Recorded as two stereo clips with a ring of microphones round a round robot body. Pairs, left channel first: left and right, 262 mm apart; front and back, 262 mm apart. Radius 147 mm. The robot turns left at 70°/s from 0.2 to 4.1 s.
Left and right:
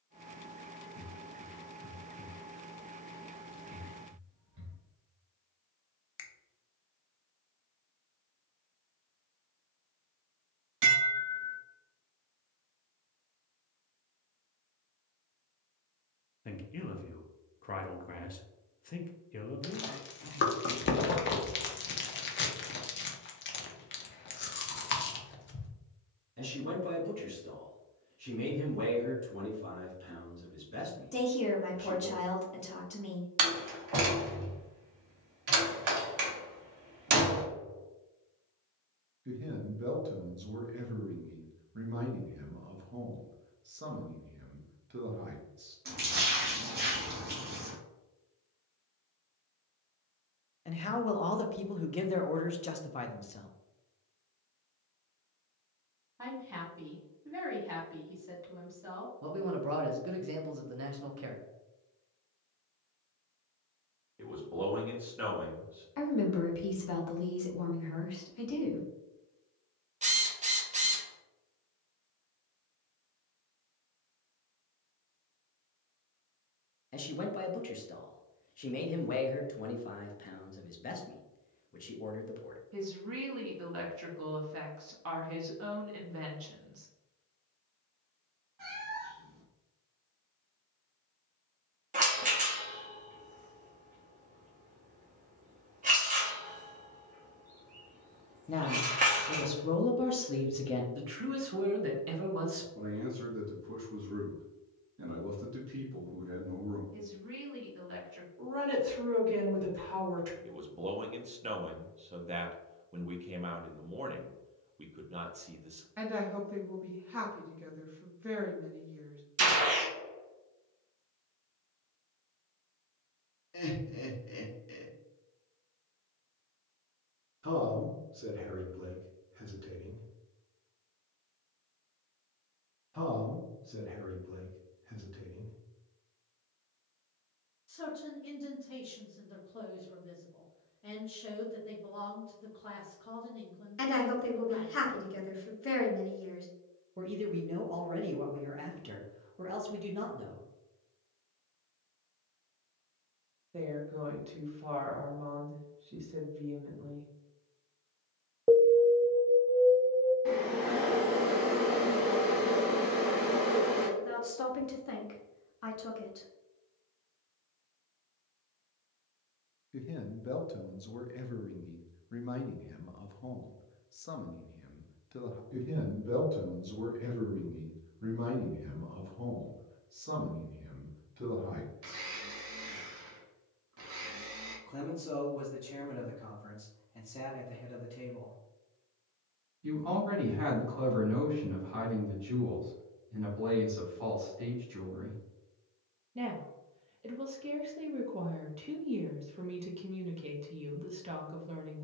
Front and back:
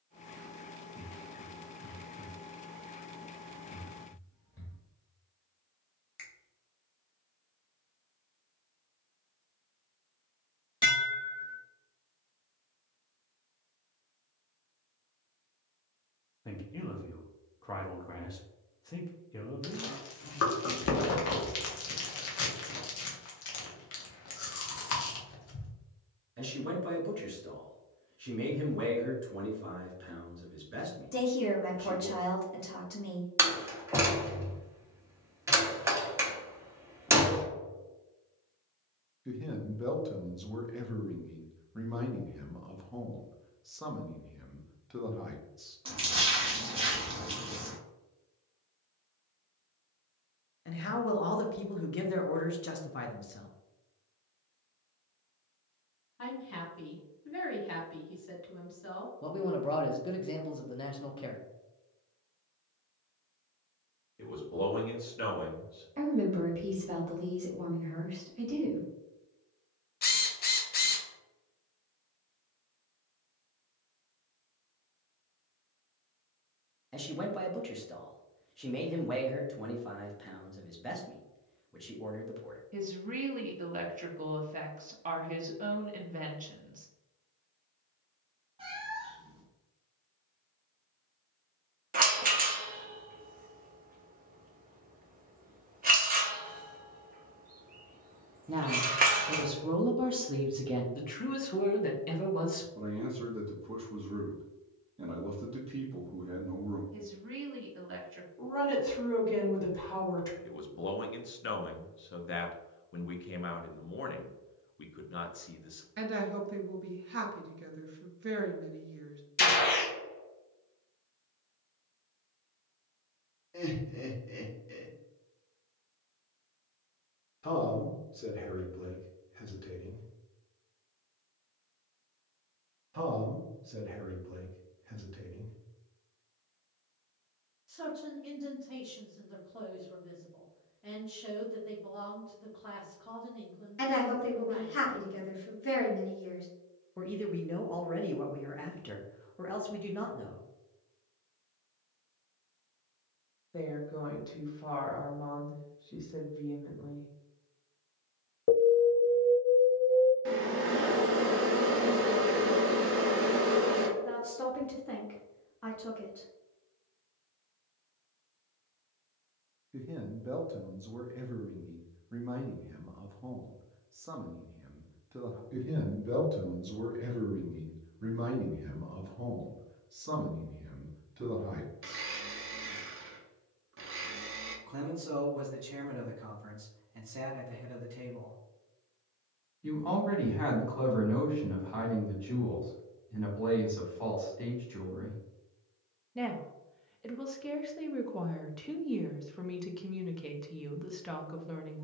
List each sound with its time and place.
1.0 s footsteps: 80° right, 1.0 m
6.2 s a finger snap: 55° left, 0.7 m
10.8 s dishes clattering: 75° right, 1.6 m
16.4 s a man speaking: 65° left, 0.6 m
19.6 s chewing: 40° left, 0.8 m
26.4 s a man speaking: 145° right, 1.8 m
31.1 s a woman speaking: 35° left, 1.4 m
33.4 s a door slam: 100° right, 1.0 m
39.2 s a man speaking: 90° right, 0.9 m
45.9 s a splash: 120° right, 1.2 m
50.6 s a man speaking: 30° left, 0.6 m
56.2 s a woman speaking: 15° right, 1.7 m
59.2 s a man speaking: 70° right, 0.8 m
64.2 s a man speaking: 10° right, 1.3 m
66.0 s a woman speaking: 115° left, 1.0 m
70.0 s a drill: 40° right, 0.7 m
76.9 s a man speaking: 90° left, 0.7 m
82.7 s a woman speaking: 120° right, 1.0 m
88.6 s a cat meowing: 110° right, 1.0 m
91.9 s a rattle: 140° right, 0.9 m
98.5 s a woman speaking: 130° left, 0.8 m
100.9 s a man speaking: 55° right, 1.0 m
102.8 s a man speaking: 115° right, 0.9 m
106.9 s a woman speaking: 140° right, 1.2 m
108.4 s a woman speaking: 75° right, 1.9 m
110.5 s a man speaking: 30° right, 0.6 m
116.0 s a woman speaking: 170° right, 0.7 m
119.4 s a gunshot: 55° right, 0.9 m
123.5 s laughter: 75° left, 1.2 m
127.4 s a man speaking: 55° right, 2.0 m
132.9 s a man speaking: 175° right, 1.1 m
137.7 s a man speaking: 95° left, 1.1 m
143.8 s a woman speaking: 50° left, 1.2 m
147.0 s a man speaking: 75° right, 0.8 m
153.5 s a woman speaking: 60° right, 1.0 m
158.5 s an alarm: 20° right, 0.6 m
160.2 s boiling: 175° right, 0.6 m
164.0 s a woman speaking: 85° left, 1.0 m
169.7 s a man speaking: 105° left, 0.6 m
175.5 s a man speaking: 135° right, 1.9 m
181.8 s a blender: 135° right, 0.7 m
184.7 s a man speaking: 155° left, 0.7 m
189.6 s a man speaking: 85° right, 1.7 m
196.2 s a woman speaking: 85° right, 0.6 m